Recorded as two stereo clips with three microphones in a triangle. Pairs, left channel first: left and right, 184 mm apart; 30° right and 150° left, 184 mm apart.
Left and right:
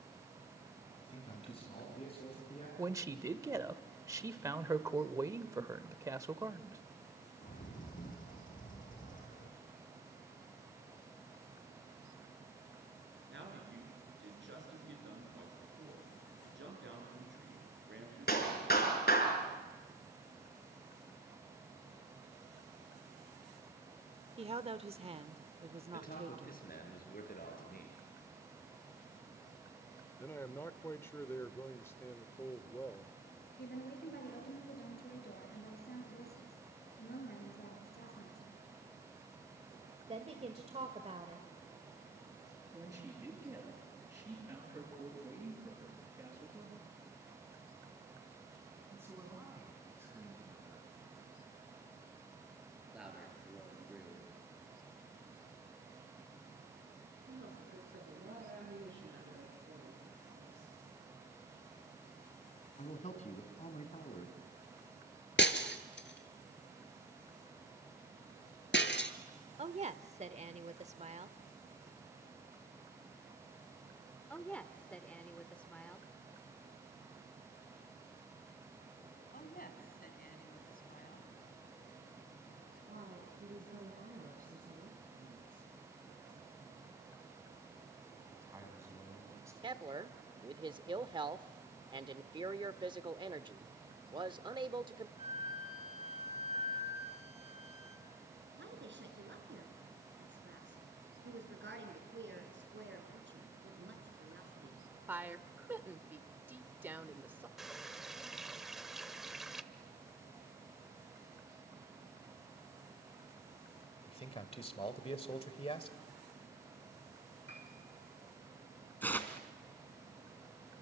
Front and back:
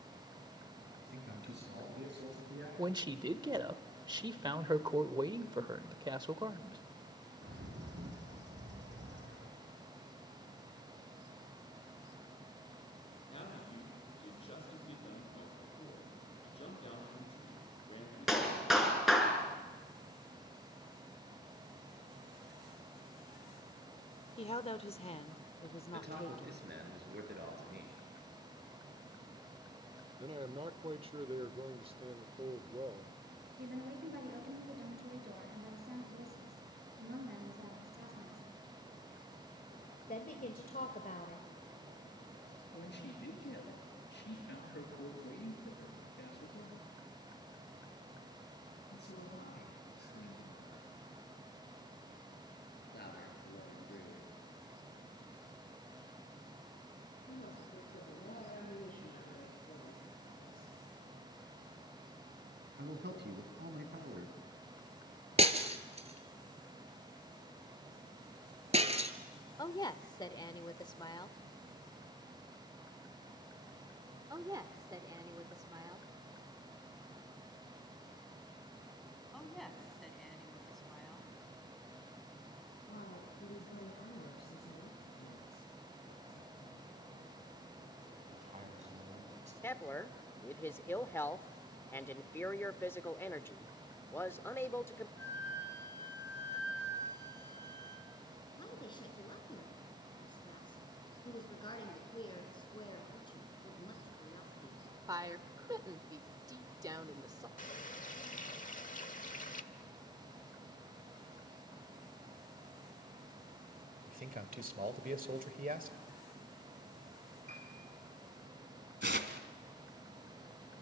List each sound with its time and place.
1.0 s a man speaking: 150° left, 4 m; by 2.7 s 145° left, 6 m
2.8 s a man speaking: 155° right, 1.0 m
7.4 s a bird: 135° left, 6.5 m
13.3 s a man speaking: 90° right, 7 m
18.3 s a clap: 60° left, 4.5 m
24.4 s a woman speaking: 60° right, 0.9 m
25.9 s a man speaking: 125° left, 6 m
30.2 s a man speaking: 150° left, 0.9 m
33.6 s a woman speaking: 120° left, 6.5 m
40.1 s a woman speaking: 45° right, 1.7 m
42.7 s a man speaking: 20° right, 7 m
48.9 s a man speaking: 15° right, 4 m
52.9 s a man speaking: 5° right, 6 m
57.3 s a woman speaking: 75° right, 6 m
62.8 s a man speaking: 140° left, 3 m
65.4 s breaking glass: 95° left, 1.5 m
69.6 s a woman speaking: 85° right, 0.9 m
74.3 s a woman speaking: 160° left, 0.8 m
79.3 s a woman speaking: 60° left, 3.5 m
82.9 s a woman speaking: 50° right, 3.5 m
88.3 s a man speaking: 165° right, 3.5 m
89.6 s a man speaking: 90° right, 0.8 m
95.2 s a flute: 140° left, 3.5 m
98.5 s a woman speaking: 95° right, 5 m
105.1 s a woman speaking: 160° right, 0.9 m
107.6 s a running tap: straight ahead, 1.0 m
114.1 s a man speaking: 135° left, 1.6 m
117.5 s a piano: 100° left, 4 m
119.0 s tearing paper: 170° left, 1.5 m